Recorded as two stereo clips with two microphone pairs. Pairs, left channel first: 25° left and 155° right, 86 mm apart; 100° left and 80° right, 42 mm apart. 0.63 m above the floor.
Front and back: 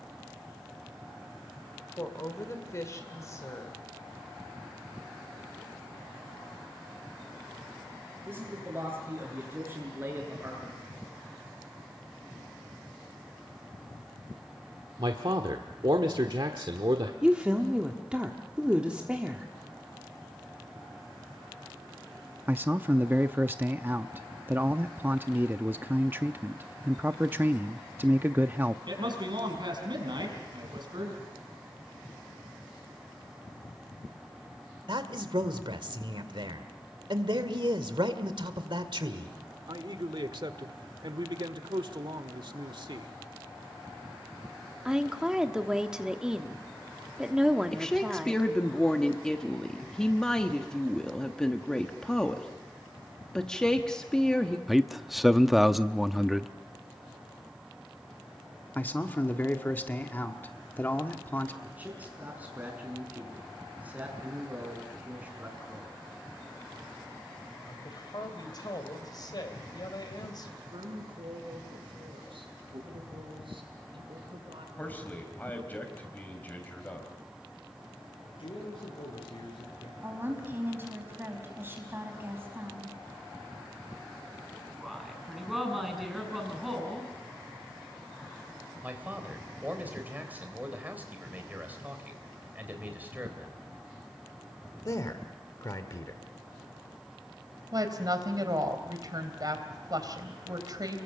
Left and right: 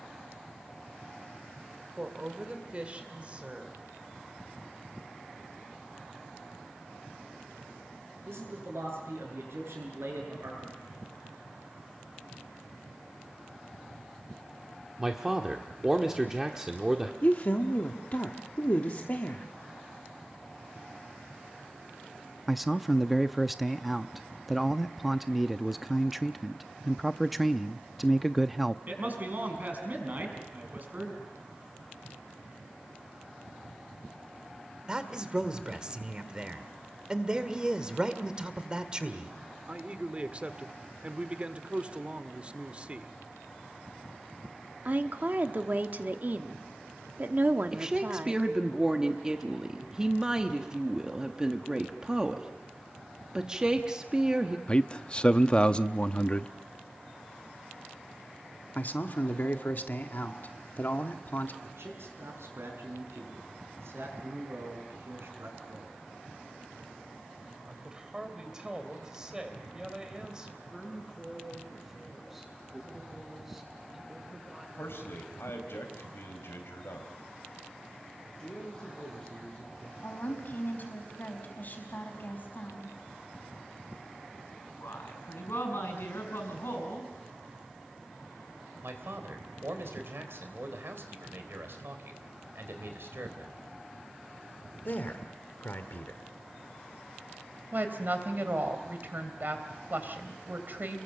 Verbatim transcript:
Pour over the fish and serve. This is the philosophy of the Egyptian lay of the Archon. My father, or Mister Jackson, or the... You film me with dark, blue despair. I saw from the very first day out that all that Planta needed was kind treatment and proper training to make a good help. It must be long past midnight, I whispered. That is Rosebreast singing up there. And there he is, right on the top of that tree. I eagerly accepted, and we began to coast along this new sea. I inquired the way to the inn, but no one replied. If Shakespeare had been born in Italy, he might, if you will, have been a great poet. But Shakespeare, he... Height, seven thousand one hundred. I saw from the very first day out that all that Planta... The chick stopped scratching repeatedly, sat in a row like a tear-struck crow. I could hardly tell what to say, yet I answered. Fern coil prefers overrules people forgot. Personally, I object to being gingered up. Jails and overseers object. A lump came into her throat as she thought of Gaston. Why, pretty well, my dear, upon the whole. My father, or Mister Jackson, or the housekeeper may hear us talking, and it may disturb them. There, cried Peter. Why, it's nothing at all, returned Beth, flushing. We're trade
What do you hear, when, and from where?
2.0 s a woman speaking: 25° right, 2.5 m
8.2 s a man speaking: 90° right, 7.5 m
15.0 s a man speaking: 155° right, 1.2 m
17.2 s a woman speaking: 130° left, 1.3 m
22.5 s a man speaking: 165° right, 0.5 m
28.9 s a man speaking: 130° right, 5 m
34.9 s a man speaking: 150° right, 1.8 m
39.7 s a man speaking: 140° right, 1.4 m
44.9 s a woman speaking: 75° right, 1.2 m
47.7 s a woman speaking: 45° right, 1.2 m
54.7 s a man speaking: 110° left, 0.7 m
58.8 s a man speaking: 80° left, 1.5 m
61.6 s a man speaking: 85° right, 5 m
67.7 s a man speaking: 10° right, 3 m
70.7 s a woman speaking: 165° right, 7 m
74.8 s a man speaking: 90° left, 4.5 m
78.4 s a man speaking: 25° left, 8 m
80.0 s a woman speaking: 140° left, 5 m
84.8 s a woman speaking: 115° left, 6 m
88.8 s a man speaking: 85° right, 3.5 m
94.8 s a man speaking: 65° left, 1.5 m
97.7 s a woman speaking: 120° right, 3 m